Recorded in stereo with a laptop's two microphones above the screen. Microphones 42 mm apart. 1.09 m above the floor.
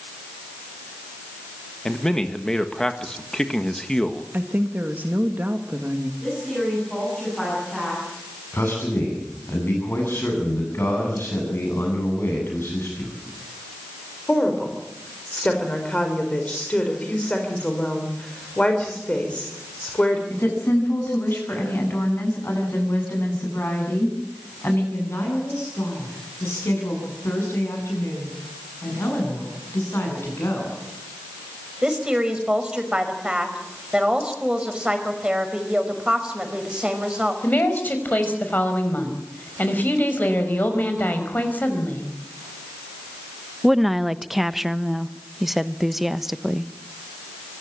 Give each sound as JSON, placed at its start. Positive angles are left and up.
{"t": 1.9, "sound": "a man speaking", "side_deg": 15, "distance_m": 1.5}
{"t": 4.3, "sound": "a woman speaking", "side_deg": -45, "distance_m": 1.6}
{"t": 6.2, "sound": "a woman speaking", "side_deg": 5, "distance_m": 9.5}
{"t": 8.5, "sound": "a man speaking", "side_deg": 60, "distance_m": 8.5}
{"t": 14.3, "sound": "a woman speaking", "side_deg": 30, "distance_m": 4.5}
{"t": 20.3, "sound": "a woman speaking", "side_deg": 55, "distance_m": 9.0}
{"t": 24.9, "sound": "a woman speaking", "side_deg": 85, "distance_m": 10.0}
{"t": 31.8, "sound": "a woman speaking", "side_deg": -20, "distance_m": 5.0}
{"t": 37.4, "sound": "a woman speaking", "side_deg": 45, "distance_m": 5.0}
{"t": 43.6, "sound": "a woman speaking", "side_deg": -5, "distance_m": 1.0}